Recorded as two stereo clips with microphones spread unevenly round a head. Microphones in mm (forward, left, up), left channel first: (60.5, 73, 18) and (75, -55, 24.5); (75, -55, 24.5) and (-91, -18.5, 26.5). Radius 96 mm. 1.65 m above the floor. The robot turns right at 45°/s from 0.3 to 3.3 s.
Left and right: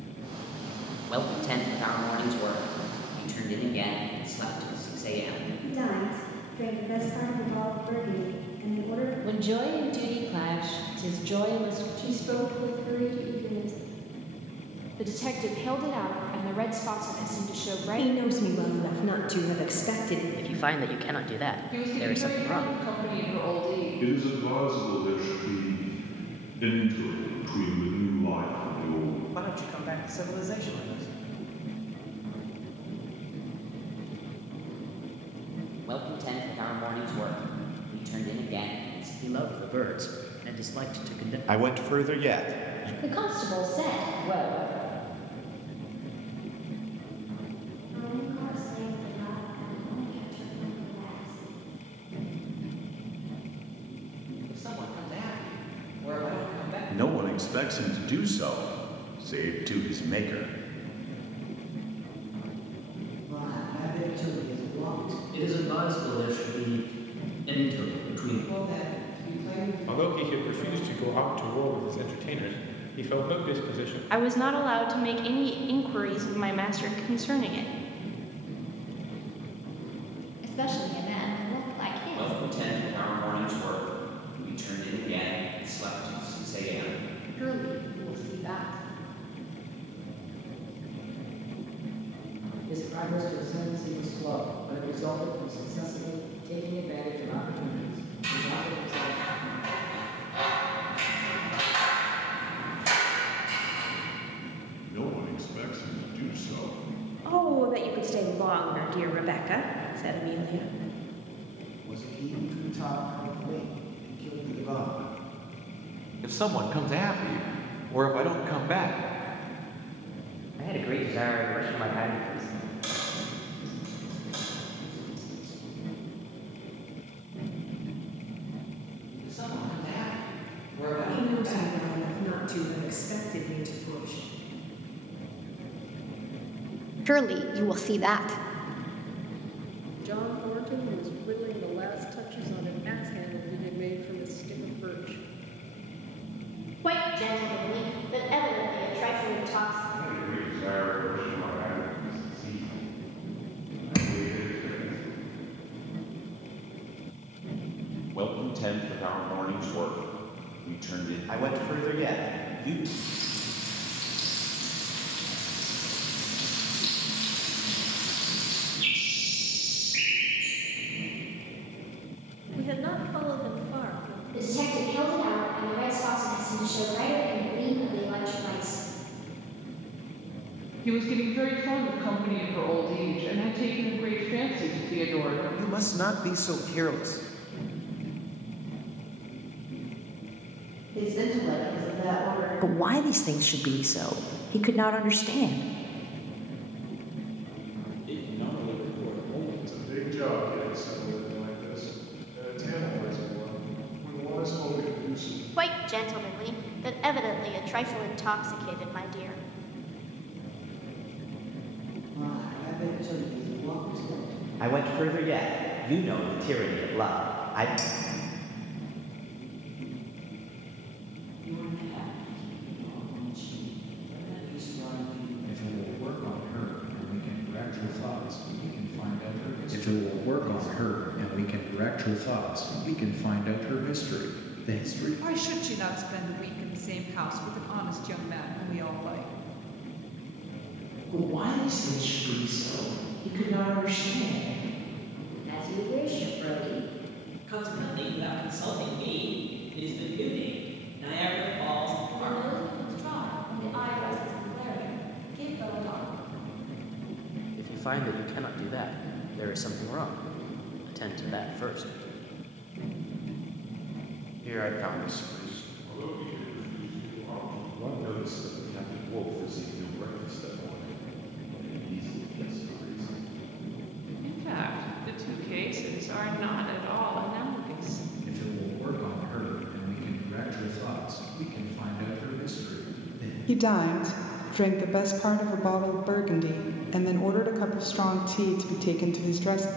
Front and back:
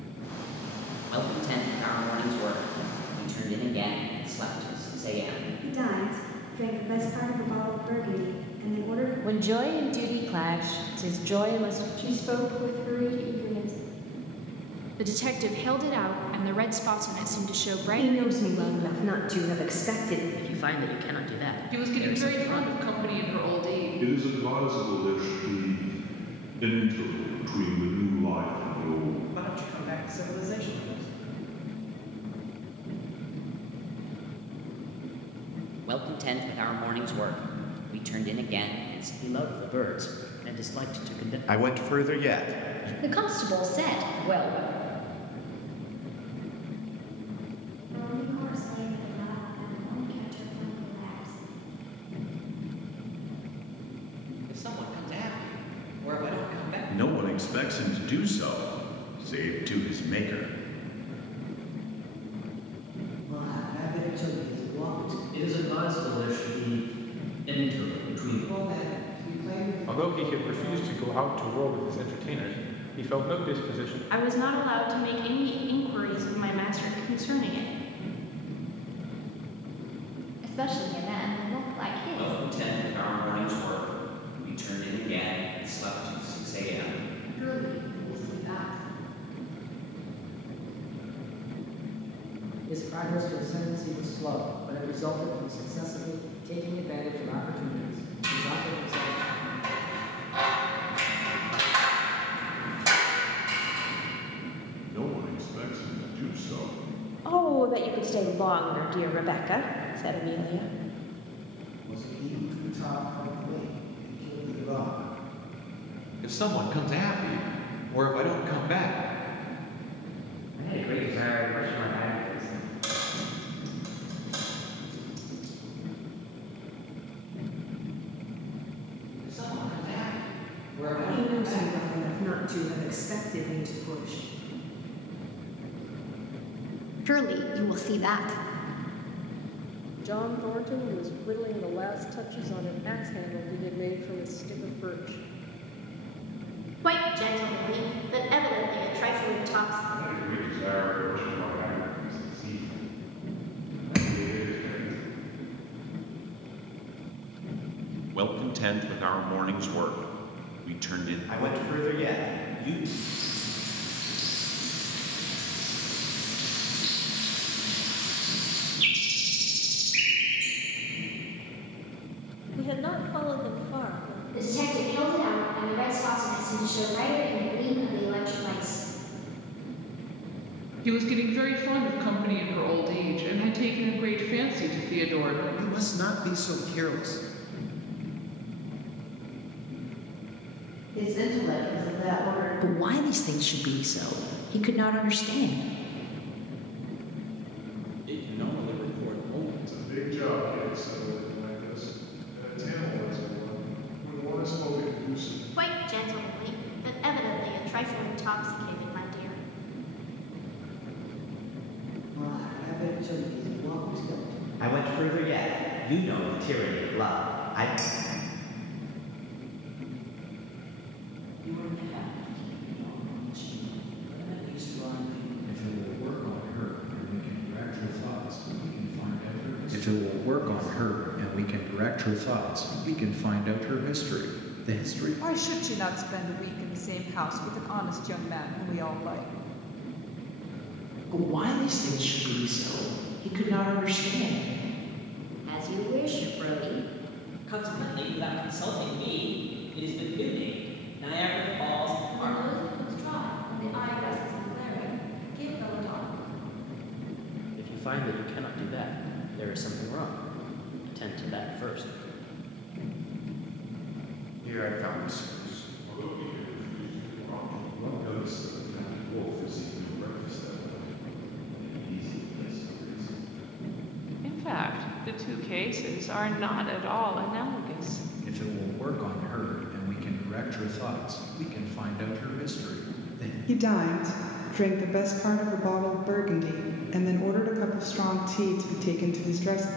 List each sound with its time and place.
1.1 s a man speaking: straight ahead, 1.1 m; by 5.5 s 100° left, 1.1 m
5.6 s a woman speaking: 130° left, 0.8 m
9.2 s a woman speaking: 120° right, 0.6 m
12.0 s a woman speaking: 95° right, 1.4 m
15.0 s a woman speaking: 170° right, 0.5 m
18.0 s a woman speaking: 75° left, 0.7 m
20.4 s a man speaking: 15° left, 0.6 m
21.7 s a woman speaking: 170° left, 0.9 m
24.0 s a man speaking: 95° left, 0.9 m
29.4 s a man speaking: 30° left, 1.4 m
35.9 s a man speaking: 155° right, 0.5 m
39.2 s a man speaking: 65° right, 0.6 m
41.5 s a man speaking: 45° right, 0.6 m
43.0 s a woman speaking: 150° right, 0.9 m
47.9 s a woman speaking: 135° right, 3 m
54.5 s a man speaking: 155° right, 1.1 m
56.9 s a man speaking: 20° right, 0.9 m
63.2 s a man speaking: 70° right, 2.5 m
65.3 s a man speaking: 45° left, 2 m
68.5 s a woman speaking: 70° left, 1.2 m
69.9 s a man speaking: 75° left, 0.8 m
74.1 s a woman speaking: 10° left, 0.7 m
80.4 s a woman speaking: 85° left, 0.9 m
82.1 s a man speaking: 40° right, 3 m
87.4 s a woman speaking: 15° left, 1.0 m
92.7 s a man speaking: 90° right, 1.4 m
98.2 s scissors: 125° right, 2.5 m
104.8 s a man speaking: 90° left, 1.0 m
107.2 s a woman speaking: 80° right, 0.7 m
111.8 s a man speaking: 15° left, 1.8 m
116.2 s a man speaking: 15° right, 0.8 m
120.6 s a man speaking: 10° left, 1.1 m
122.6 s a dropped coin: 135° right, 1.2 m
129.2 s a man speaking: 65° left, 1.8 m
131.1 s a woman speaking: 80° left, 1.9 m
137.1 s a woman speaking: 10° left, 0.5 m
140.1 s a woman speaking: 85° right, 0.7 m
146.8 s a woman speaking: 145° left, 0.9 m
149.9 s a man speaking: 145° right, 3 m
153.9 s a thud: 85° left, 1.0 m
158.1 s a man speaking: 165° left, 0.6 m
161.3 s a man speaking: 25° right, 1.5 m
162.8 s frying: 50° left, 1.9 m
168.8 s a bird: 150° right, 1.9 m
172.6 s a woman speaking: 70° right, 0.7 m
174.3 s a woman speaking: 45° right, 1.9 m
180.8 s a woman speaking: straight behind, 0.8 m
185.6 s a man speaking: 25° left, 0.7 m
190.9 s a woman speaking: 35° right, 2 m
192.6 s a man speaking: 25° left, 0.5 m
198.1 s a man speaking: 140° left, 0.9 m
199.6 s a man speaking: 25° right, 2.5 m
205.6 s a woman speaking: 5° left, 0.8 m
212.1 s a man speaking: 40° right, 3 m
214.6 s a man speaking: 15° right, 0.8 m
217.8 s dishes clattering: 45° left, 1.8 m
221.4 s a man speaking: 130° right, 2.5 m
225.4 s a man speaking: 35° left, 2 m
229.7 s a man speaking: 125° left, 0.6 m
235.2 s a woman speaking: 85° right, 0.7 m
241.1 s a man speaking: 105° right, 2.5 m
245.5 s a woman speaking: 140° left, 0.9 m
247.5 s a man speaking: 75° right, 1.8 m
252.1 s a woman speaking: 45° right, 2 m
257.6 s a man speaking: 45° left, 0.5 m
264.4 s a man speaking: 15° left, 1.2 m
265.9 s a man speaking: 45° right, 2.5 m
267.8 s a man speaking: 20° right, 1.1 m
274.2 s a woman speaking: 100° right, 0.8 m
278.2 s a man speaking: 100° right, 1.4 m
283.5 s a woman speaking: 45° left, 0.6 m